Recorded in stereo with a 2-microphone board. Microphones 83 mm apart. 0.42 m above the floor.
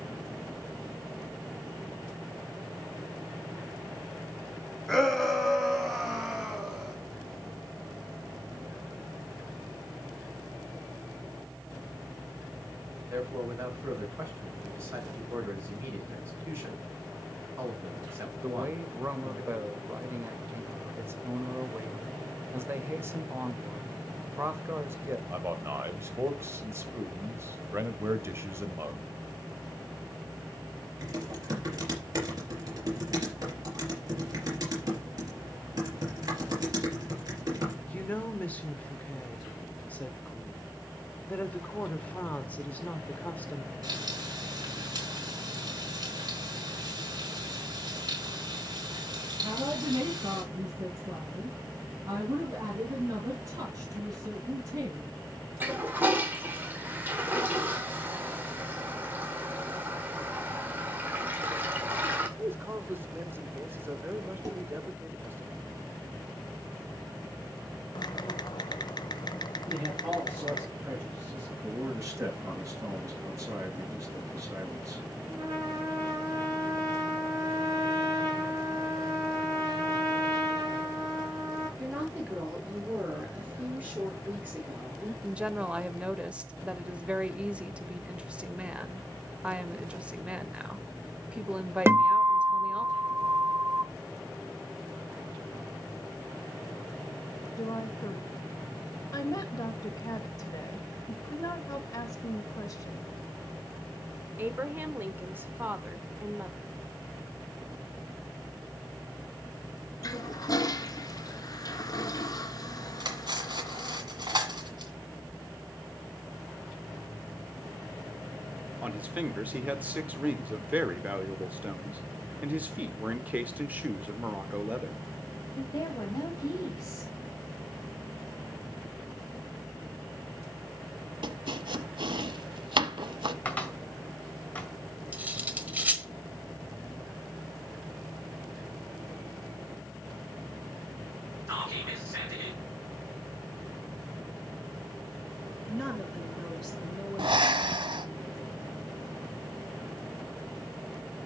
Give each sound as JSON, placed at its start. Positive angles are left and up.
{"t": 4.9, "sound": "a shout", "side_deg": 5, "distance_m": 3.0}
{"t": 13.1, "sound": "a man speaking", "side_deg": -30, "distance_m": 5.0}
{"t": 18.4, "sound": "a man speaking", "side_deg": -30, "distance_m": 1.4}
{"t": 25.3, "sound": "a man speaking", "side_deg": -35, "distance_m": 1.6}
{"t": 31.0, "sound": "typing on a keyboard", "side_deg": -45, "distance_m": 5.0}
{"t": 37.9, "sound": "a woman speaking", "side_deg": 20, "distance_m": 1.4}
{"t": 43.8, "sound": "frying", "side_deg": -50, "distance_m": 4.0}
{"t": 49.4, "sound": "a woman speaking", "side_deg": -45, "distance_m": 6.5}
{"t": 55.6, "sound": "a toilet flushing", "side_deg": -25, "distance_m": 1.7}
{"t": 62.4, "sound": "a man speaking", "side_deg": -30, "distance_m": 1.2}
{"t": 64.5, "sound": "dishes clattering", "side_deg": -45, "distance_m": 6.5}
{"t": 68.0, "sound": "typing on a keyboard", "side_deg": 60, "distance_m": 1.0}
{"t": 69.7, "sound": "a man speaking", "side_deg": -25, "distance_m": 5.5}
{"t": 71.6, "sound": "a man speaking", "side_deg": -30, "distance_m": 7.0}
{"t": 75.3, "sound": "a trumpet", "side_deg": -40, "distance_m": 6.0}
{"t": 81.8, "sound": "a woman speaking", "side_deg": -20, "distance_m": 6.0}
{"t": 85.2, "sound": "a woman speaking", "side_deg": -15, "distance_m": 1.2}
{"t": 91.9, "sound": "a guitar", "side_deg": -30, "distance_m": 0.5}
{"t": 97.6, "sound": "a woman speaking", "side_deg": 40, "distance_m": 1.9}
{"t": 104.4, "sound": "a woman speaking", "side_deg": -25, "distance_m": 1.0}
{"t": 110.0, "sound": "a toilet flushing", "side_deg": 50, "distance_m": 1.2}
{"t": 113.0, "sound": "cutlery clinking", "side_deg": -60, "distance_m": 2.0}
{"t": 118.8, "sound": "a man speaking", "side_deg": -20, "distance_m": 1.1}
{"t": 125.6, "sound": "a woman speaking", "side_deg": 50, "distance_m": 2.5}
{"t": 131.2, "sound": "chopping", "side_deg": -75, "distance_m": 0.8}
{"t": 133.4, "sound": "a cupboard door", "side_deg": 15, "distance_m": 1.8}
{"t": 135.1, "sound": "cutlery clinking", "side_deg": -20, "distance_m": 1.3}
{"t": 141.5, "sound": "whispering", "side_deg": -30, "distance_m": 5.0}
{"t": 145.6, "sound": "a woman speaking", "side_deg": 0, "distance_m": 4.5}
{"t": 147.2, "sound": "breathing", "side_deg": -80, "distance_m": 1.0}